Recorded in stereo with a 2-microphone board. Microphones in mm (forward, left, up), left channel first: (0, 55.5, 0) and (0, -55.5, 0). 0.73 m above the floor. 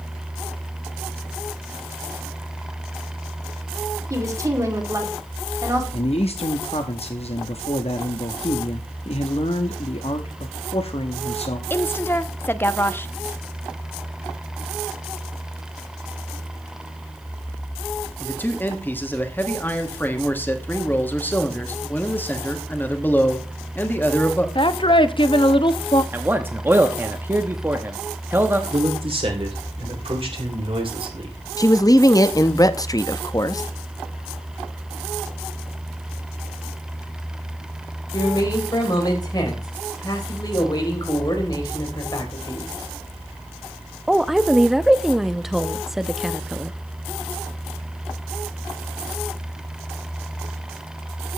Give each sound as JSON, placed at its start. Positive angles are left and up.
{"t": 4.1, "sound": "a woman speaking", "side_deg": -30, "distance_m": 2.5}
{"t": 5.9, "sound": "a man speaking", "side_deg": 65, "distance_m": 0.8}
{"t": 11.7, "sound": "a woman speaking", "side_deg": 20, "distance_m": 0.7}
{"t": 18.2, "sound": "a man speaking", "side_deg": 15, "distance_m": 1.4}
{"t": 24.6, "sound": "a woman speaking", "side_deg": 50, "distance_m": 0.7}
{"t": 26.1, "sound": "a man speaking", "side_deg": -20, "distance_m": 0.9}
{"t": 28.7, "sound": "a man speaking", "side_deg": -55, "distance_m": 2.5}
{"t": 31.6, "sound": "a man speaking", "side_deg": 30, "distance_m": 0.6}
{"t": 38.1, "sound": "a man speaking", "side_deg": 35, "distance_m": 3.0}
{"t": 44.1, "sound": "a woman speaking", "side_deg": -5, "distance_m": 0.5}